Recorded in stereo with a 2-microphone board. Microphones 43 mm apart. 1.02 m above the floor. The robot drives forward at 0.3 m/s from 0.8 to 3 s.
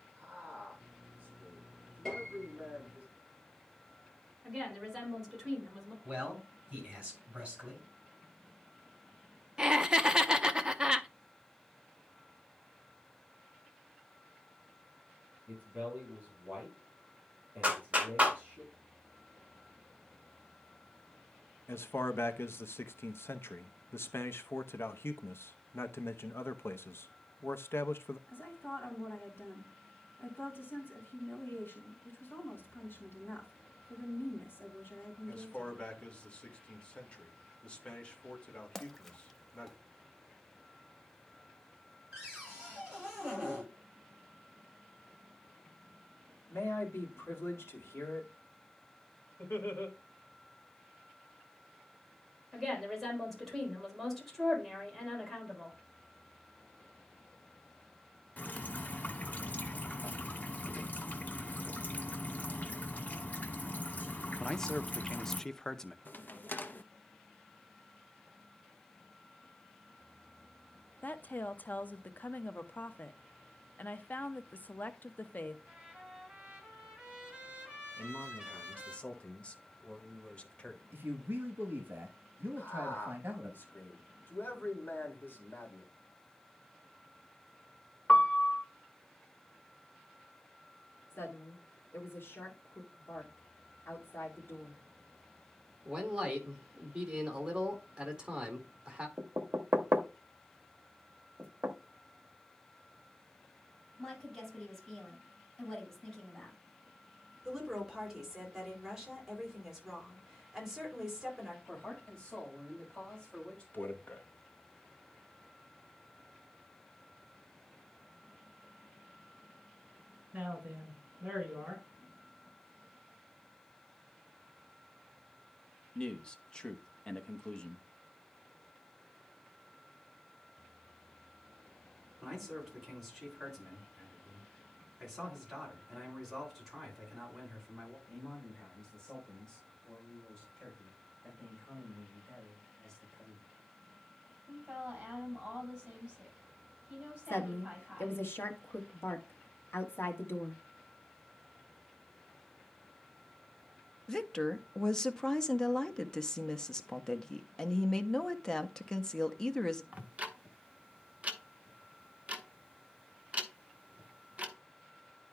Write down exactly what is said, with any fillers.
Again, the resemblance between them was much. Well, he asked brusquely. Its belly was white, and its legs shook. As far back as the sixteenth century, the Spanish forts at Alhucemas, not to mention other places, were established for the... As I thought on what I had done, I felt a sense of humiliation, which was almost punishment enough for the meanness of which I had been As far back as the sixteenth century, the Spanish forts at Alhucemas, not... May I be privileged to hear it? Again, the resemblance between them was most extraordinary and unaccountable. When I served the king as chief herdsman. That tale tells of the coming of a prophet, and I found that the select of the faith. In modern times, the sultans were rulers of Turkey. If you really believe that, you will try ah, to find out, upgrade. To every man his madness. Suddenly, there was a sharp, quick bark outside the door. When light beat in a little at a time, a half. Mike could guess what he was feeling and what he was thinking about. The Liberal Party said that in Russia everything is wrong, and certainly Stepanak for heart and soul were the cause for which Puerca. Now then, there you are. News, truth, and a conclusion. When I served the king's chief herdsman, I saw his daughter, and I am resolved to try if I cannot win her from my wolf. In modern times, the sultans, or rulers of Turkey, have been commonly regarded as the Caliph. We fell Adam all the same sick. He knows Suddenly, there was a sharp, quick bark outside the door. Victor was surprised and delighted to see Missus Pontellier, and he made no attempt to conceal either his...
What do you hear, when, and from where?
0.1 s a man speaking: 40° right (ahead or behind), 6 m; by 3.0 s 35° right (ahead or behind), 6.5 m
2.0 s a piano: 10° left (ahead or behind), 4 m
4.4 s a woman speaking: 10° right (ahead or behind), 4.5 m
6.0 s a man speaking: 25° right (ahead or behind), 6 m
9.6 s laughter: 20° right (ahead or behind), 0.7 m
15.5 s a man speaking: 40° right (ahead or behind), 6.5 m
17.6 s a clap: 35° right (ahead or behind), 1.7 m
21.7 s a man speaking: 70° left (ahead or behind), 0.7 m
28.3 s a woman speaking: 55° left (ahead or behind), 3.5 m
35.3 s a man speaking: 25° left (ahead or behind), 1.9 m
38.8 s a splash: 5° left (ahead or behind), 0.6 m
42.1 s a cupboard door: 20° right (ahead or behind), 5 m
46.5 s a man speaking: 85° left, 1.9 m
49.4 s laughter: 65° left (ahead or behind), 2.0 m
52.5 s a woman speaking: centre (ahead or behind), 4 m
58.4 s dripping: 45° left (ahead or behind), 1.5 m
64.4 s a man speaking: 15° left (ahead or behind), 0.5 m
66.0 s a crack: 45° left (ahead or behind), 0.6 m
71.0 s a woman speaking: 45° left (ahead or behind), 0.7 m
75.7 s a trumpet: 20° right (ahead or behind), 2 m
78.0 s a man speaking: 30° left (ahead or behind), 1.3 m
80.9 s a man speaking: 60° right (ahead or behind), 1.1 m
82.6 s a man speaking: 50° left (ahead or behind), 2 m
88.1 s a piano: 35° left (ahead or behind), 0.8 m
91.1 s a woman speaking: 65° left (ahead or behind), 2.5 m
95.8 s a man speaking: 25° right (ahead or behind), 2.0 m
99.2 s knocking: 65° right (ahead or behind), 0.7 m
104.0 s a woman speaking: 5° left (ahead or behind), 5.5 m
107.5 s a woman speaking: 10° right (ahead or behind), 3 m
111.7 s a man speaking: 15° left (ahead or behind), 4 m
113.7 s a man speaking: 45° left (ahead or behind), 1.0 m
120.3 s a man speaking: 40° right (ahead or behind), 3.5 m
126.0 s a man speaking: 20° left (ahead or behind), 0.9 m
132.2 s a man speaking: 5° right (ahead or behind), 5 m
138.1 s a man speaking: 15° left (ahead or behind), 3.5 m
144.5 s a woman speaking: 25° right (ahead or behind), 5.5 m
147.2 s a woman speaking: 70° left (ahead or behind), 1.4 m
154.1 s a woman speaking: 15° left (ahead or behind), 0.6 m
159.9 s ticking: 30° right (ahead or behind), 0.9 m